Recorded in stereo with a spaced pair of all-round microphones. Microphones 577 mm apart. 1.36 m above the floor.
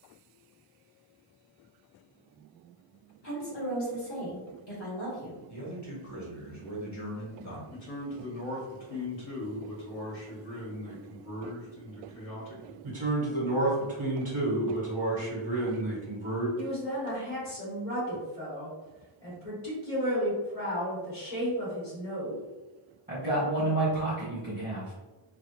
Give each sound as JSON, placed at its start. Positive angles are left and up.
{"t": 3.2, "sound": "a woman speaking", "side_deg": 45, "distance_m": 1.5}
{"t": 5.5, "sound": "a man speaking", "side_deg": 30, "distance_m": 1.4}
{"t": 7.7, "sound": "a man speaking", "side_deg": 75, "distance_m": 1.4}
{"t": 12.8, "sound": "a man speaking", "side_deg": -55, "distance_m": 1.6}
{"t": 16.6, "sound": "a woman speaking", "side_deg": 85, "distance_m": 1.3}
{"t": 23.1, "sound": "a man speaking", "side_deg": -20, "distance_m": 1.0}